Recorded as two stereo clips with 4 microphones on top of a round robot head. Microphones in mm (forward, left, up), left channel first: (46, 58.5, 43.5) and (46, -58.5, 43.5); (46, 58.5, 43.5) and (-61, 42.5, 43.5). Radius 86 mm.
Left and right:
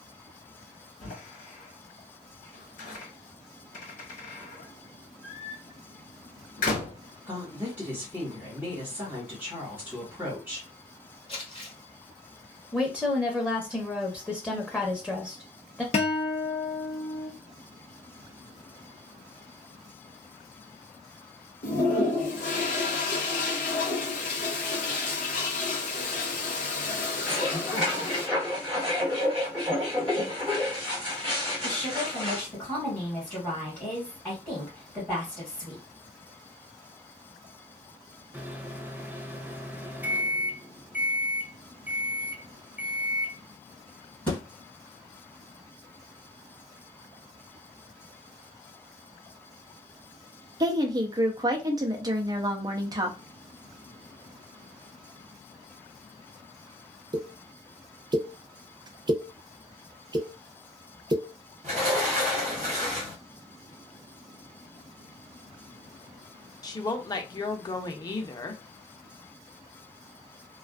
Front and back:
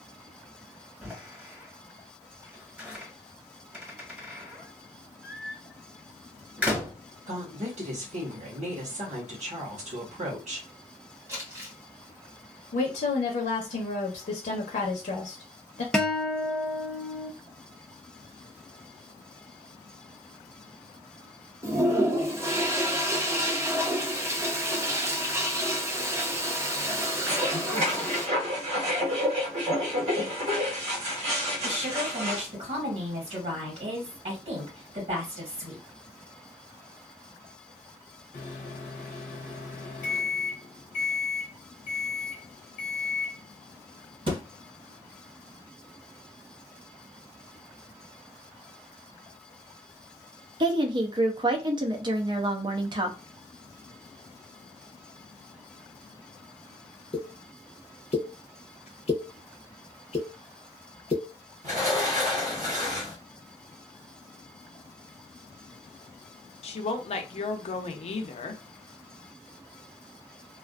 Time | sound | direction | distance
1.0 | a door slam | 115° left | 1.4 m
7.3 | a woman speaking | 165° right | 1.3 m
11.3 | crumpling | 135° left | 1.1 m
12.7 | a woman speaking | 10° left | 0.7 m
15.9 | a guitar | 90° left | 0.6 m
21.6 | a toilet flushing | 120° left | 0.6 m
27.3 | dishes clattering | 175° left | 1.3 m
31.6 | a woman speaking | 170° left | 1.4 m
38.3 | a microwave | 15° right | 0.6 m
44.3 | a thud | 170° left | 1.7 m
50.6 | a woman speaking | 140° right | 0.5 m
57.1 | a pop | 35° right | 0.6 m
61.6 | a sliding door | 130° right | 1.1 m
66.6 | a woman speaking | 30° left | 0.7 m